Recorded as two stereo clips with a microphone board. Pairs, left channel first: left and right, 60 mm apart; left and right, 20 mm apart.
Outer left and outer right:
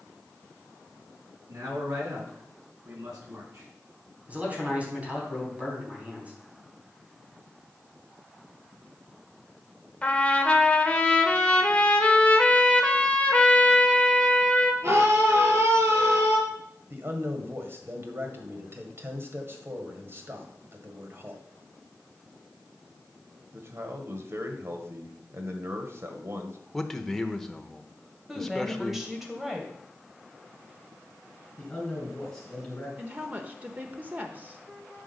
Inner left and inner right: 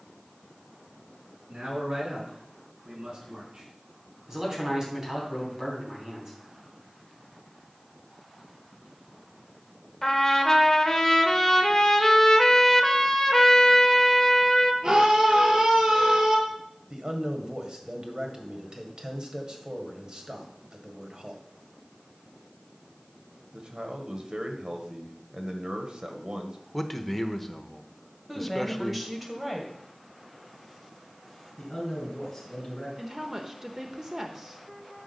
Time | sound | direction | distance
1.5 | a man speaking | 75° right (ahead or behind) | 5.5 m
4.3 | a man speaking | 25° right (ahead or behind) | 3.5 m
10.0 | a trumpet | 20° left (ahead or behind) | 1.3 m
14.8 | a scream | 50° right (ahead or behind) | 6 m
16.9 | a man speaking | 45° right (ahead or behind) | 1.8 m
23.5 | a man speaking | 50° right (ahead or behind) | 1.5 m
26.7 | a man speaking | 5° left (ahead or behind) | 0.8 m
28.3 | a woman speaking | 5° right (ahead or behind) | 2 m
31.6 | a man speaking | 10° left (ahead or behind) | 5.5 m
33.0 | a woman speaking | 30° right (ahead or behind) | 1.0 m